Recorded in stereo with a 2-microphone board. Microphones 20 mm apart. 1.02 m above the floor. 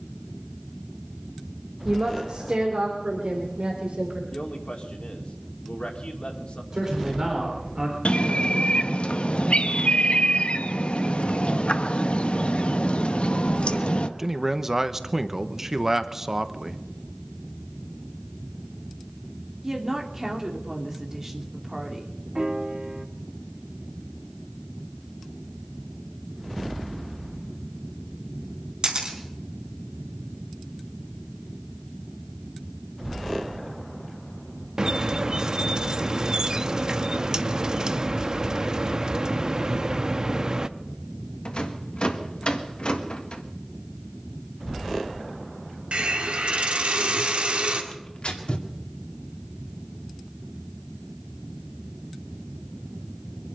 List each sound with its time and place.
1.9 s a woman speaking: 25° right (ahead or behind), 2.5 m; by 4.2 s 75° right (ahead or behind), 3.5 m
4.3 s a man speaking: 65° left (ahead or behind), 3 m
6.7 s a man speaking: 25° right (ahead or behind), 4 m
8.1 s a bird: 80° left, 0.8 m
14.2 s a man speaking: 20° right (ahead or behind), 0.9 m
19.6 s a woman speaking: 15° right (ahead or behind), 3 m
22.4 s a piano: 25° right (ahead or behind), 0.9 m
28.8 s a camera shutter: 40° right (ahead or behind), 4 m
34.8 s a squeak: 35° right (ahead or behind), 0.5 m
41.5 s a rattle: 55° left (ahead or behind), 1.6 m
45.9 s a hiss: 70° right (ahead or behind), 1.9 m
47.9 s tearing paper: 65° left (ahead or behind), 2 m